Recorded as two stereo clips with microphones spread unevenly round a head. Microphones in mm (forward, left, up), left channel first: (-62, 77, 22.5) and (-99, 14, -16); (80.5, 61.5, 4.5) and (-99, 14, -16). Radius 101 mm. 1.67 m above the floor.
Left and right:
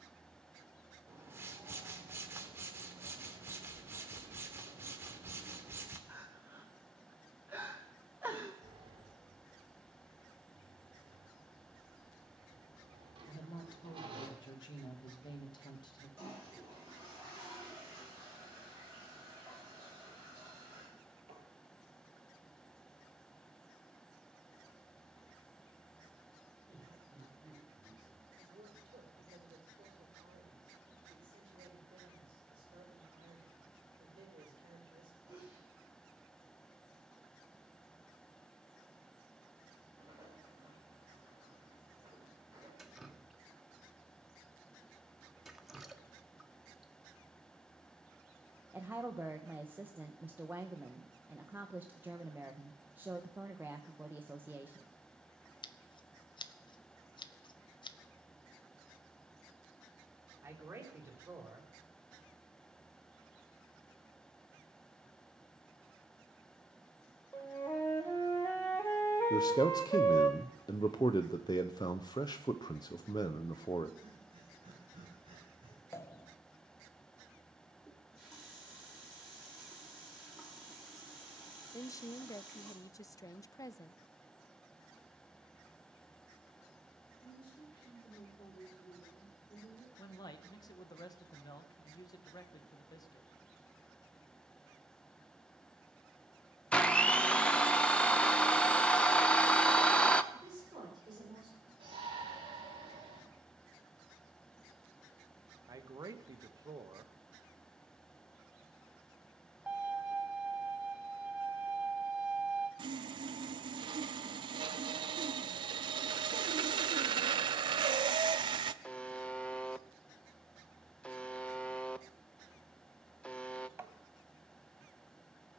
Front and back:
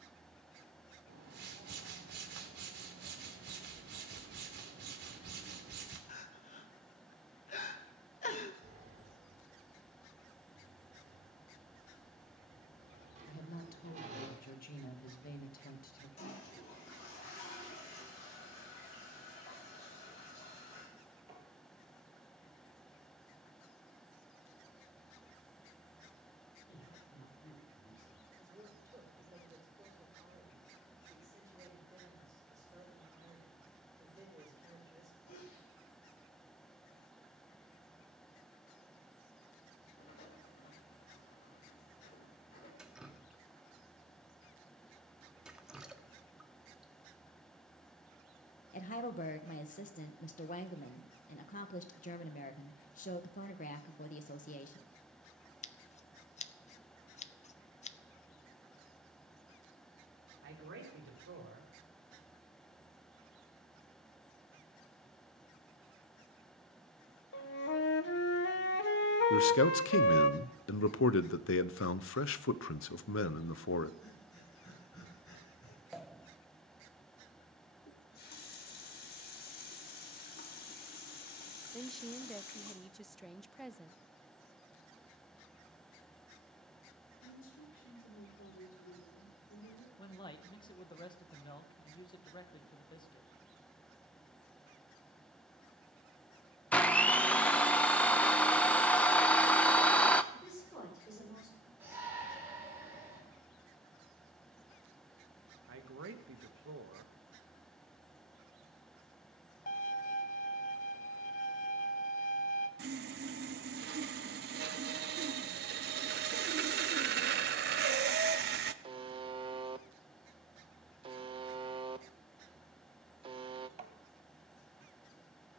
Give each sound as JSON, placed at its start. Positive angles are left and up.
{"t": 1.1, "sound": "a whoosh", "azimuth_deg": 175, "distance_m": 3.0}
{"t": 6.1, "sound": "crying", "azimuth_deg": -40, "distance_m": 1.0}
{"t": 8.6, "sound": "a sliding door", "azimuth_deg": -110, "distance_m": 3.5}
{"t": 13.3, "sound": "a woman speaking", "azimuth_deg": 55, "distance_m": 2.0}
{"t": 16.2, "sound": "a toilet flushing", "azimuth_deg": -40, "distance_m": 10.0}
{"t": 21.3, "sound": "tapping", "azimuth_deg": -90, "distance_m": 5.0}
{"t": 26.7, "sound": "a man speaking", "azimuth_deg": -50, "distance_m": 4.5}
{"t": 28.4, "sound": "a man speaking", "azimuth_deg": -90, "distance_m": 5.5}
{"t": 35.3, "sound": "a sneeze", "azimuth_deg": -35, "distance_m": 5.5}
{"t": 40.0, "sound": "writing", "azimuth_deg": -40, "distance_m": 4.0}
{"t": 42.8, "sound": "dripping", "azimuth_deg": 100, "distance_m": 1.3}
{"t": 48.7, "sound": "a woman speaking", "azimuth_deg": -35, "distance_m": 1.3}
{"t": 55.6, "sound": "scissors", "azimuth_deg": 65, "distance_m": 0.9}
{"t": 60.4, "sound": "a man speaking", "azimuth_deg": 180, "distance_m": 4.5}
{"t": 67.3, "sound": "a flute", "azimuth_deg": 0, "distance_m": 1.0}
{"t": 69.3, "sound": "a man speaking", "azimuth_deg": 10, "distance_m": 0.8}
{"t": 74.0, "sound": "breathing", "azimuth_deg": -55, "distance_m": 7.5}
{"t": 75.9, "sound": "a pop", "azimuth_deg": 105, "distance_m": 0.5}
{"t": 77.9, "sound": "a running tap", "azimuth_deg": -15, "distance_m": 2.0}
{"t": 81.7, "sound": "a woman speaking", "azimuth_deg": 105, "distance_m": 0.6}
{"t": 87.2, "sound": "a woman speaking", "azimuth_deg": 15, "distance_m": 4.5}
{"t": 90.0, "sound": "a man speaking", "azimuth_deg": 80, "distance_m": 1.7}
{"t": 96.7, "sound": "a blender", "azimuth_deg": 85, "distance_m": 0.8}
{"t": 100.3, "sound": "a woman speaking", "azimuth_deg": -55, "distance_m": 6.5}
{"t": 101.8, "sound": "a shout", "azimuth_deg": -85, "distance_m": 5.5}
{"t": 105.7, "sound": "a man speaking", "azimuth_deg": -165, "distance_m": 1.6}
{"t": 109.7, "sound": "a violin", "azimuth_deg": -35, "distance_m": 0.6}
{"t": 112.8, "sound": "sawing", "azimuth_deg": -120, "distance_m": 0.5}
{"t": 118.8, "sound": "a buzzer", "azimuth_deg": 130, "distance_m": 0.7}
{"t": 123.8, "sound": "tapping", "azimuth_deg": 160, "distance_m": 1.8}